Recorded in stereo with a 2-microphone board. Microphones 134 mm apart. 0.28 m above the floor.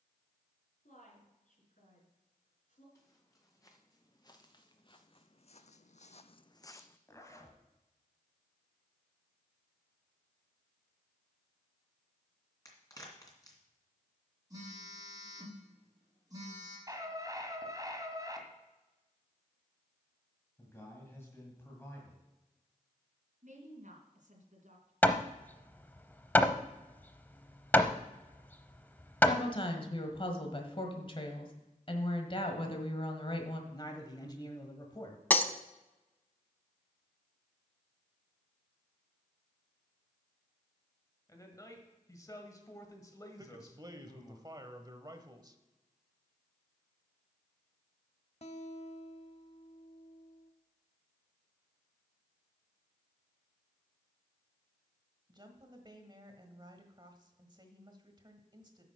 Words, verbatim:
Fly, she cried. Fly. A guide has been provided. Maybe not, assented the doctor. Several times we were puzzled by forking trails and were in doubt whether we were on the right one. Neither the engineer nor the reporter. And at night, he sallies forth and slays them. Thickets blaze with the fire of their rifles. Jump on the bay mare and ride across and say he must return instantly.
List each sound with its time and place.
0.8 s a woman speaking: 70° left (ahead or behind), 4 m
3.0 s footsteps: 25° left (ahead or behind), 2.5 m; by 7.0 s 15° left (ahead or behind), 0.9 m
7.1 s a zipper: 25° left (ahead or behind), 1.3 m
12.7 s a crack: 25° left (ahead or behind), 2.5 m
14.5 s a phone buzzing: 25° right (ahead or behind), 5.5 m
16.9 s a scream: 25° right (ahead or behind), 2.0 m
20.6 s a man speaking: 15° left (ahead or behind), 2 m
23.4 s a woman speaking: 70° right (ahead or behind), 2.5 m
25.0 s hammering: 15° left (ahead or behind), 0.6 m
29.2 s a woman speaking: 40° left (ahead or behind), 1.5 m
33.7 s a man speaking: 30° left (ahead or behind), 1.3 m
35.3 s breaking glass: 15° left (ahead or behind), 0.6 m
41.3 s a man speaking: 25° left (ahead or behind), 1.6 m
43.4 s a man speaking: 30° right (ahead or behind), 1.0 m
48.4 s a guitar: 50° left (ahead or behind), 0.7 m
55.3 s a woman speaking: 35° right (ahead or behind), 1.4 m